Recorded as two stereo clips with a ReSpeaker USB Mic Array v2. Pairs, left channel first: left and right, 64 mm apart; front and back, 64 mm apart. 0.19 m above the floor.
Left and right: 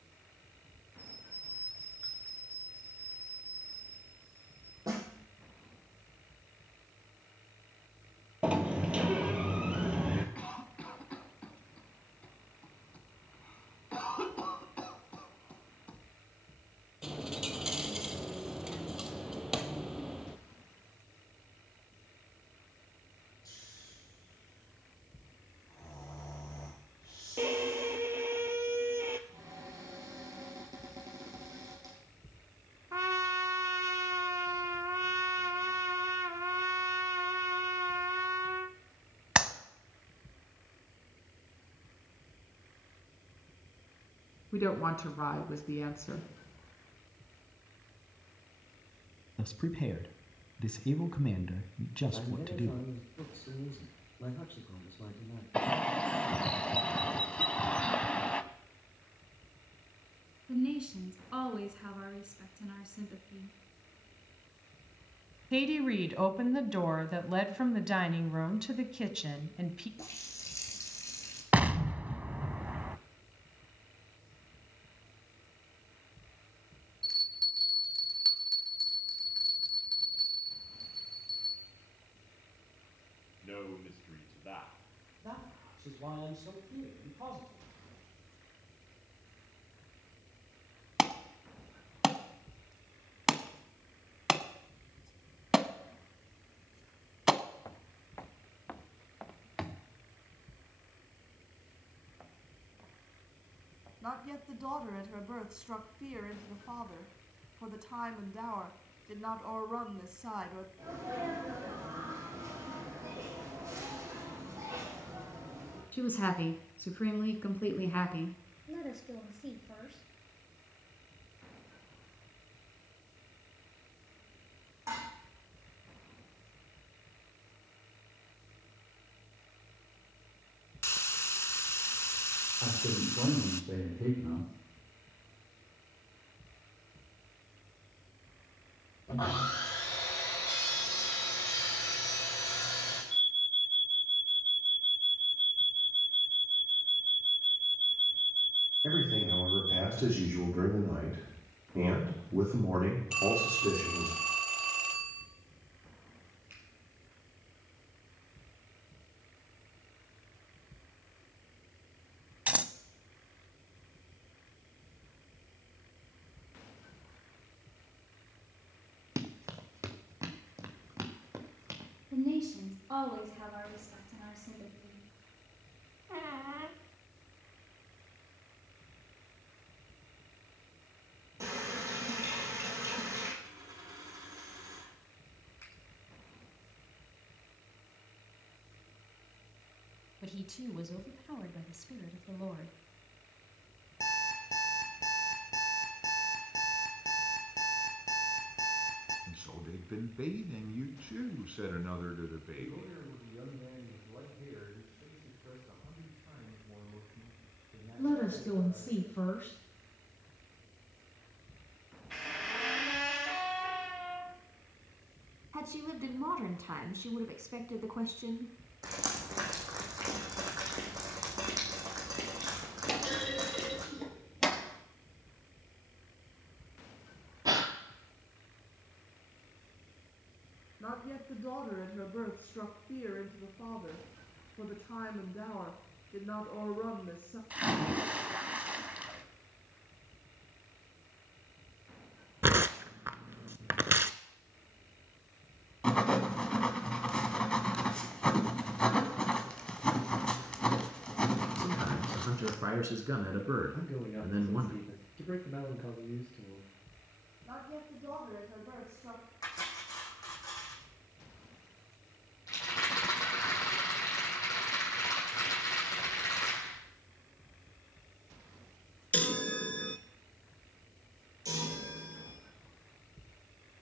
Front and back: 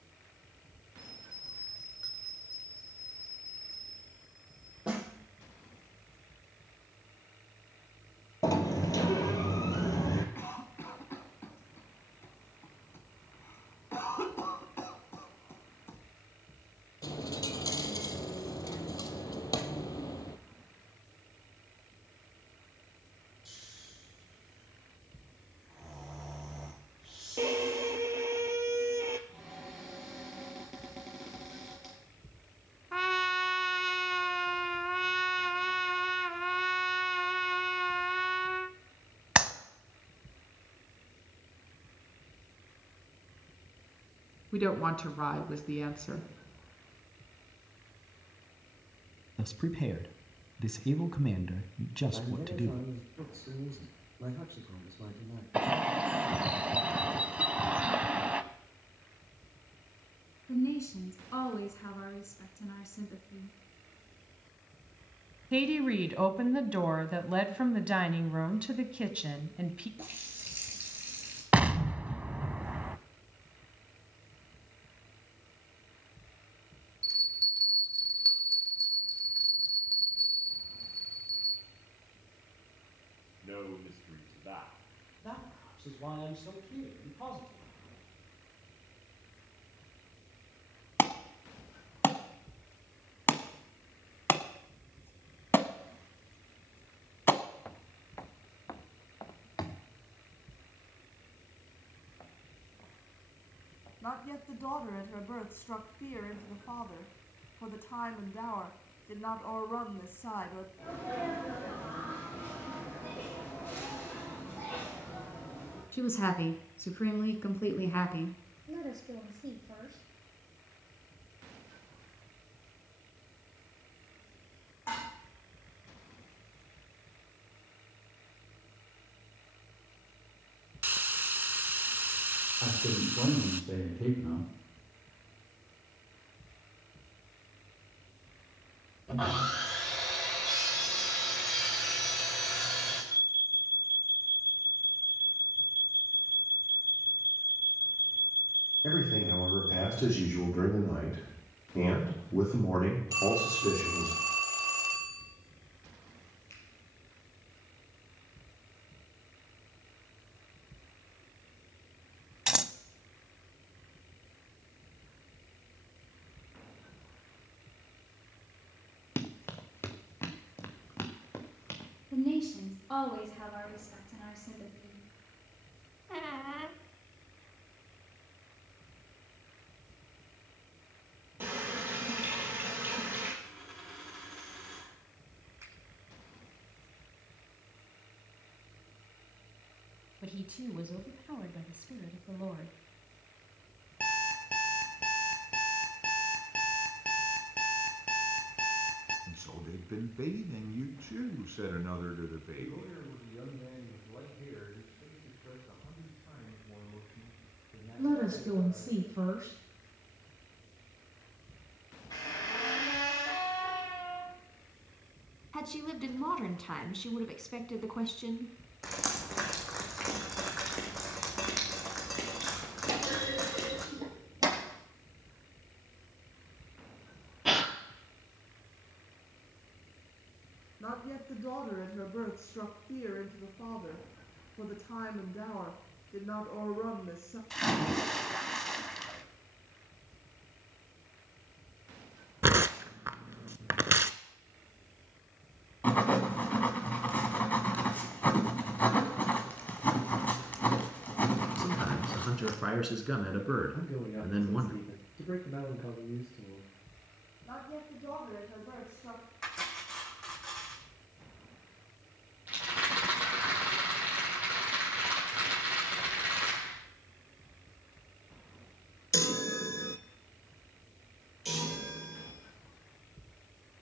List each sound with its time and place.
1.0 s a bell: 30° left, 3 m
4.9 s a snare drum: 105° right, 4 m
8.4 s a sliding door: 15° right, 1.8 m
10.3 s a cough: 30° left, 1.5 m
17.0 s a dropped coin: 5° right, 0.8 m
23.4 s snoring: 95° left, 4.5 m
27.4 s a violin: 135° right, 1.1 m
29.3 s a cupboard door: 90° right, 5 m
32.9 s a trumpet: 85° right, 0.6 m
39.4 s a clap: 135° right, 0.8 m
44.5 s a woman speaking: 70° left, 2 m
49.4 s a man speaking: 70° left, 1.1 m
52.1 s a man speaking: 145° left, 6 m
55.5 s a bird: 135° left, 0.7 m
60.5 s a woman speaking: 15° right, 2.5 m
65.5 s a woman speaking: 150° right, 1.1 m
70.0 s a running tap: 125° left, 2 m
71.5 s an explosion: 130° right, 0.5 m
77.0 s a bell: 175° left, 2 m
83.4 s a man speaking: 160° left, 3.5 m
85.2 s a man speaking: 75° right, 8.5 m
91.0 s an alarm: 10° right, 0.9 m
97.7 s footsteps: 70° left, 0.9 m; by 103.9 s 20° right, 4 m
104.0 s a woman speaking: 15° right, 1.2 m
110.8 s a sneeze: 55° right, 8.5 m
115.9 s a woman speaking: 40° left, 1.7 m
118.7 s a woman speaking: 175° right, 3.5 m
124.9 s dishes clattering: 55° right, 9 m
130.8 s frying: 130° left, 0.6 m
132.6 s a man speaking: 90° right, 7.5 m
139.1 s sawing: 90° left, 7 m
143.1 s an alarm: 10° left, 4 m
148.8 s a man speaking: 45° right, 8.5 m
153.1 s a phone ringing: 165° right, 4 m
156.5 s a finger snap: 40° right, 4.5 m
162.5 s scissors: 110° right, 0.6 m
169.2 s running footsteps: 50° right, 1.5 m
172.1 s a woman speaking: 85° right, 9 m
176.1 s a squeak: 90° right, 1.2 m
181.4 s a running tap: 120° right, 4 m
183.4 s a dropped coin: 80° right, 8 m
185.6 s a finger snap: 135° left, 7.5 m
190.2 s a woman speaking: 170° right, 1.5 m
194.0 s an alarm clock: 70° left, 2.5 m
199.3 s a man speaking: 150° right, 2 m
202.6 s a man speaking: 60° right, 8 m
208.0 s a woman speaking: 150° left, 6.5 m
212.1 s a squeak: 5° left, 3.5 m
215.5 s a woman speaking: 80° right, 1.5 m
218.8 s dripping: 90° right, 4 m
222.9 s a clunk: 175° left, 4 m
227.4 s a gasp: 90° right, 1.8 m
230.8 s a woman speaking: 35° left, 2 m
237.5 s a splash: 70° right, 1.5 m
242.4 s tearing paper: 135° right, 0.6 m
245.8 s writing: 30° left, 1.6 m
251.6 s a man speaking: 100° right, 2.5 m
253.7 s a man speaking: 20° left, 3.5 m
257.4 s a woman speaking: 45° right, 9 m
259.4 s cutlery clinking: 80° left, 6 m
262.5 s a rattle: 120° left, 5.5 m
269.1 s a chime: 30° left, 0.9 m
271.4 s a chime: 90° right, 6.5 m